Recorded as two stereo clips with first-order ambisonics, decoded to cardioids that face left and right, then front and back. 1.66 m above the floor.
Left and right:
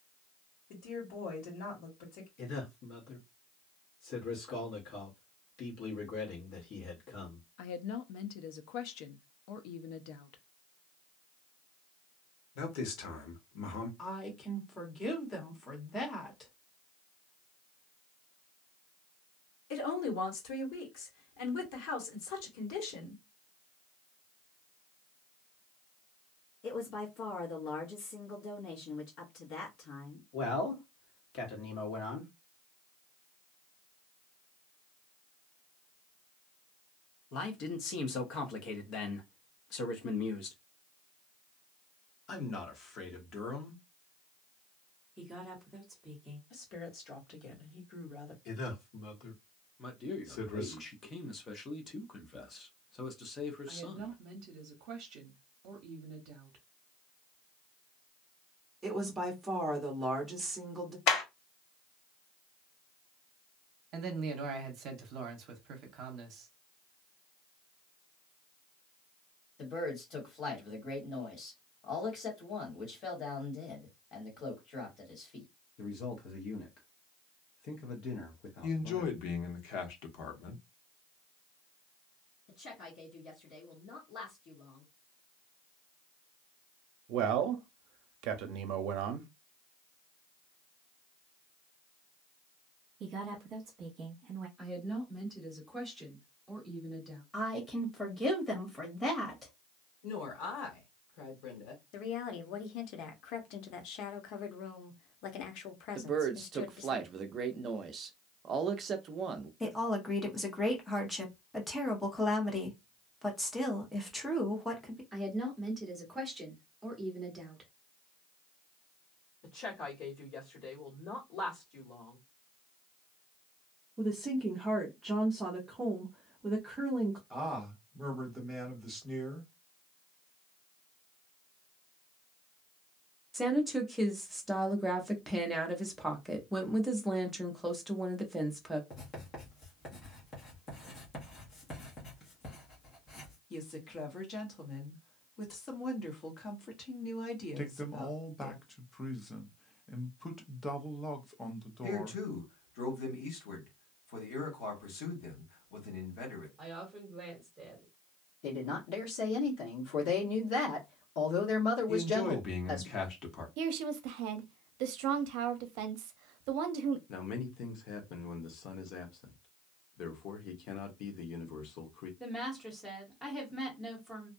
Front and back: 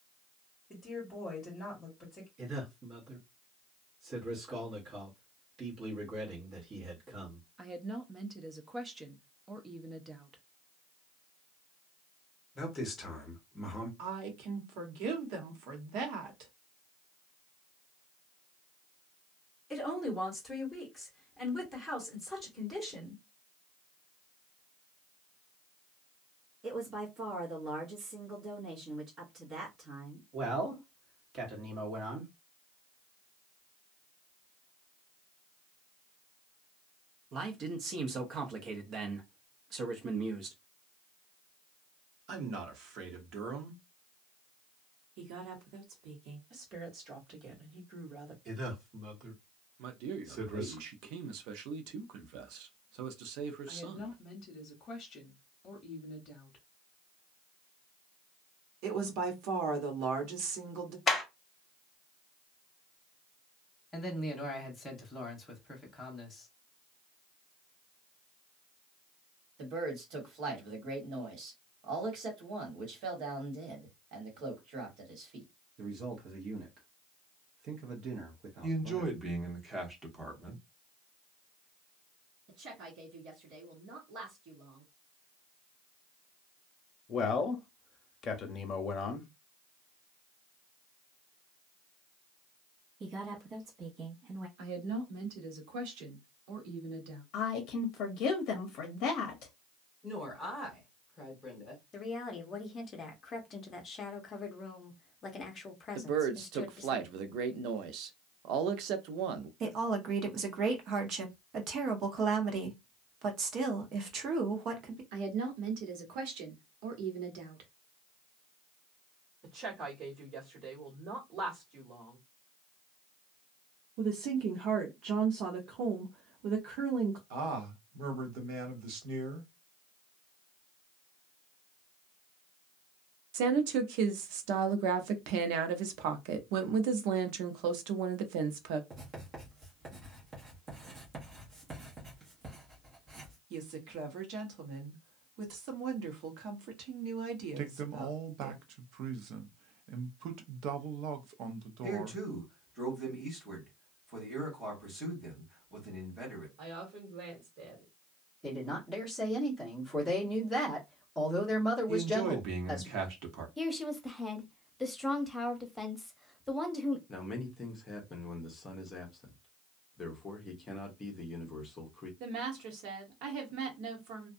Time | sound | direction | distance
0.7 | a woman speaking | 75° left | 1.3 m
2.4 | a man speaking | 120° left | 1.2 m
7.6 | a woman speaking | 105° left | 0.5 m
12.6 | a man speaking | 80° left | 1.0 m
14.0 | a woman speaking | 160° left | 1.0 m
19.7 | a woman speaking | 90° left | 1.4 m
26.6 | a woman speaking | 115° left | 1.1 m
30.3 | a man speaking | 125° left | 1.3 m
37.3 | a man speaking | 125° left | 0.9 m
42.3 | a man speaking | 145° left | 1.0 m
45.2 | a woman speaking | 170° left | 1.0 m
46.5 | a woman speaking | 130° left | 1.2 m
48.5 | a man speaking | 125° left | 1.4 m
49.8 | a man speaking | 155° left | 0.6 m
53.7 | a woman speaking | 65° right | 0.6 m
58.8 | a woman speaking | 170° right | 0.9 m
61.1 | a clap | 70° left | 1.3 m
63.9 | a man speaking | 80° right | 0.8 m
69.6 | a man speaking | 145° left | 1.4 m
75.8 | a man speaking | 130° left | 0.7 m
78.6 | a man speaking | 100° left | 0.9 m
82.5 | a woman speaking | 135° left | 1.2 m
87.1 | a man speaking | 65° right | 0.6 m
93.0 | a woman speaking | 135° right | 1.0 m
94.6 | a woman speaking | straight behind | 1.1 m
97.3 | a woman speaking | 20° left | 0.7 m
100.0 | a woman speaking | 75° left | 1.3 m
101.9 | a woman speaking | 60° left | 0.7 m
106.0 | a man speaking | 150° right | 0.5 m
109.6 | a woman speaking | 170° left | 0.7 m
115.1 | a woman speaking | 170° right | 0.9 m
119.4 | a woman speaking | 120° left | 1.5 m
124.0 | a woman speaking | 160° right | 0.6 m
127.3 | a man speaking | 175° right | 1.1 m
133.3 | a woman speaking | 175° right | 0.6 m
138.9 | writing | 130° left | 1.2 m
143.5 | a woman speaking | 150° left | 0.9 m
147.6 | a man speaking | 165° left | 0.6 m
151.8 | a man speaking | 95° left | 1.5 m
156.6 | a woman speaking | 160° right | 1.1 m
158.4 | a woman speaking | 95° left | 1.2 m
161.9 | a man speaking | 145° left | 1.0 m
163.6 | a woman speaking | 90° right | 0.6 m
167.1 | a man speaking | 70° left | 0.8 m
172.2 | a woman speaking | 175° left | 1.1 m